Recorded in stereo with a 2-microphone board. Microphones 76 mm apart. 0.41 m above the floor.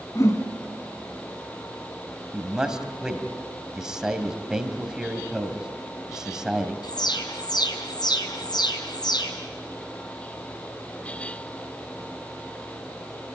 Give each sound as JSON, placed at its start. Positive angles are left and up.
{"t": 0.1, "sound": "a whoosh", "side_deg": 45, "distance_m": 2.0}
{"t": 2.3, "sound": "a man speaking", "side_deg": -10, "distance_m": 2.5}
{"t": 6.8, "sound": "an alarm", "side_deg": 70, "distance_m": 3.5}